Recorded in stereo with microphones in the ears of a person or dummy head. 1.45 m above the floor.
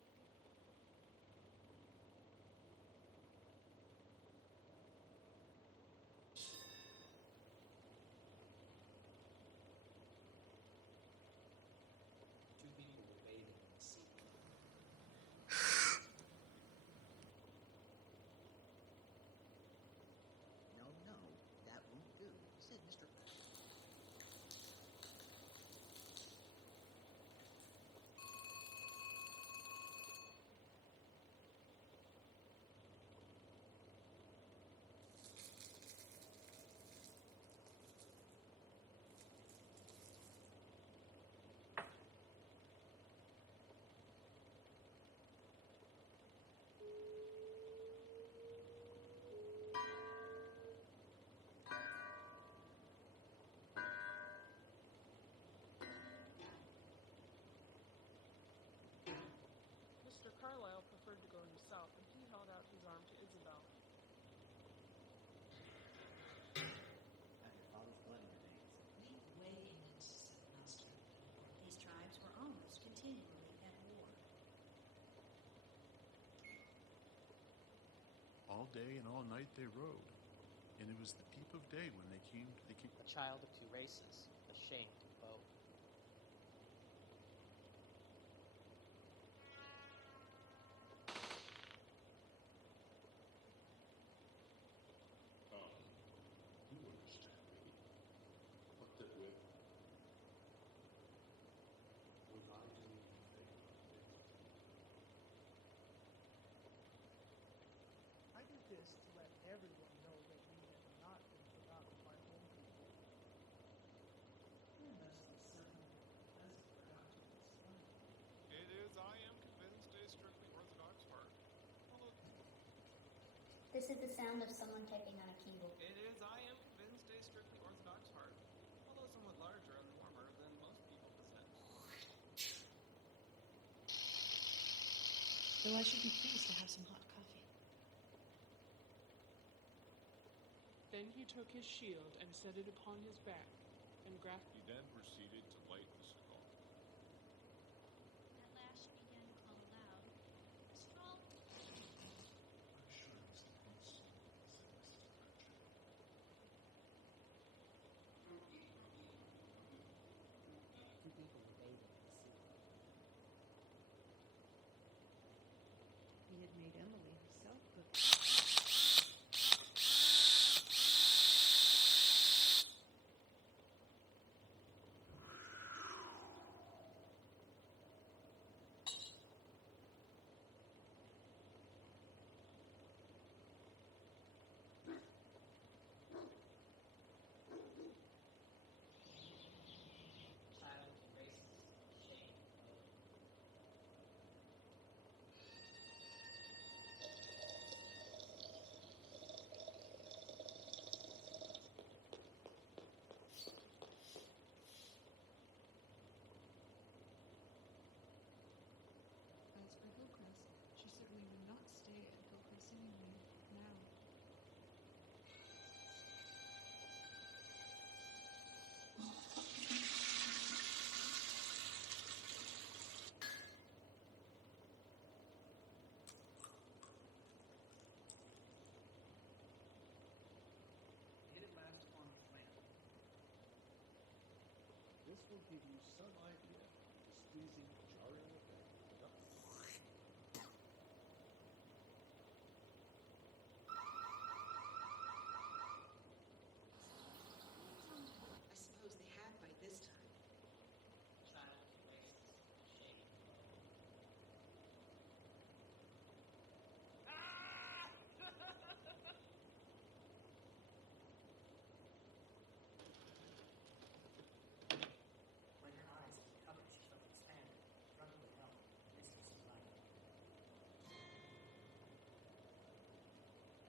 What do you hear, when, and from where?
6.3 s a chime: 5° right (ahead or behind), 7.5 m
12.6 s a man speaking: 85° right, 4 m
14.2 s breathing: 65° right (ahead or behind), 0.6 m
20.7 s a man speaking: 20° left (ahead or behind), 0.8 m
23.2 s dripping: 20° left (ahead or behind), 1.2 m
28.2 s a phone ringing: 25° left (ahead or behind), 0.6 m
35.0 s crumpling: 50° right (ahead or behind), 2.5 m
41.8 s a door slam: 10° right (ahead or behind), 1.0 m
46.8 s an alarm: 35° right (ahead or behind), 3.5 m
49.7 s a clunk: 70° left (ahead or behind), 2.5 m
56.4 s tapping: 40° left (ahead or behind), 4.5 m
60.0 s a woman speaking: 20° left (ahead or behind), 0.7 m
65.5 s a cupboard door: 65° left (ahead or behind), 3.5 m
67.4 s a man speaking: 35° right (ahead or behind), 1.9 m
69.0 s a woman speaking: 60° left (ahead or behind), 5.5 m
71.6 s a woman speaking: 65° right (ahead or behind), 3 m
76.4 s a microwave: 60° right (ahead or behind), 1.4 m
78.5 s a man speaking: 55° left (ahead or behind), 0.5 m
83.0 s a man speaking: 20° left (ahead or behind), 0.6 m
89.3 s a trumpet: 20° left (ahead or behind), 9.5 m
91.1 s a gunshot: centre (ahead or behind), 0.7 m
95.5 s a man speaking: 25° left (ahead or behind), 3 m
102.3 s a man speaking: 10° right (ahead or behind), 4 m
108.3 s a woman speaking: 20° left (ahead or behind), 1.5 m
114.8 s a woman speaking: 30° left (ahead or behind), 3 m
118.5 s a man speaking: 70° right (ahead or behind), 0.7 m
122.2 s typing on a keyboard: 45° left (ahead or behind), 2.5 m
125.8 s a man speaking: 75° right (ahead or behind), 1.9 m
131.5 s throat clearing: centre (ahead or behind), 8 m
133.9 s a camera shutter: 20° left (ahead or behind), 1.0 m
135.6 s a woman speaking: 40° right (ahead or behind), 1.9 m
140.9 s a woman speaking: 30° right (ahead or behind), 0.8 m
144.5 s a man speaking: 75° right (ahead or behind), 0.5 m
148.4 s a woman speaking: 65° left (ahead or behind), 1.7 m
151.3 s tape being pulled: 85° left, 6.5 m
152.7 s a man speaking: 65° left (ahead or behind), 7 m
158.2 s a squeak: 65° left (ahead or behind), 6.5 m
161.0 s a man speaking: 55° right (ahead or behind), 0.7 m
166.3 s a woman speaking: 40° right (ahead or behind), 0.8 m
167.9 s a drill: 5° left (ahead or behind), 0.8 m
175.0 s a whoosh: 15° left (ahead or behind), 4 m
178.9 s breaking glass: 30° left (ahead or behind), 2 m
184.8 s a dog barking: 60° left (ahead or behind), 1.6 m
188.9 s a bird: 35° left (ahead or behind), 0.9 m
190.4 s a man speaking: 25° left (ahead or behind), 6.5 m
195.3 s a violin: 50° left (ahead or behind), 10 m
197.0 s boiling: 30° right (ahead or behind), 1.3 m
201.8 s running footsteps: 30° right (ahead or behind), 1.8 m; by 204.3 s 35° left (ahead or behind), 2.5 m
203.3 s a splash: 65° left (ahead or behind), 5 m
209.5 s a woman speaking: 75° left (ahead or behind), 1.7 m
215.2 s a violin: 50° left (ahead or behind), 3.5 m
219.0 s a toilet flushing: 60° right (ahead or behind), 0.8 m
223.2 s hammering: 65° left (ahead or behind), 3 m
226.1 s chewing: 35° left (ahead or behind), 1.0 m
231.3 s a man speaking: 15° left (ahead or behind), 3.5 m
235.0 s a man speaking: 35° right (ahead or behind), 1.1 m
239.2 s throat clearing: 70° left (ahead or behind), 0.9 m
243.7 s an alarm: 65° right (ahead or behind), 4.5 m
246.7 s a bird: 25° right (ahead or behind), 1.4 m
248.5 s a woman speaking: centre (ahead or behind), 4.5 m
251.2 s a man speaking: 25° left (ahead or behind), 8.5 m
257.1 s laughter: 15° left (ahead or behind), 1.6 m
262.8 s a sliding door: 75° right (ahead or behind), 0.6 m
265.6 s a man speaking: 15° right (ahead or behind), 8 m
270.8 s a guitar: 5° left (ahead or behind), 5.5 m